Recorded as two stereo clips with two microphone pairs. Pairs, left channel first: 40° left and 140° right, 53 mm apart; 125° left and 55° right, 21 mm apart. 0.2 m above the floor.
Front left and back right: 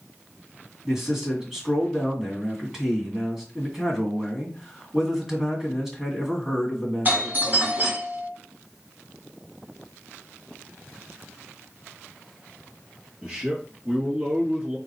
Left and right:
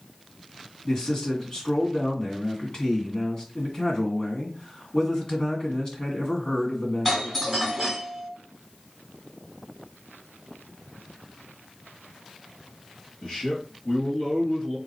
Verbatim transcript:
The assistant strolled down there after tea and asked, in a casual way, whether the tobacconist had ever heard of the man. The ship we will load with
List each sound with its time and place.
0.8 s a man speaking: 150° left, 1.9 m
7.0 s a doorbell: 165° right, 3 m
13.2 s a man speaking: 160° left, 2.5 m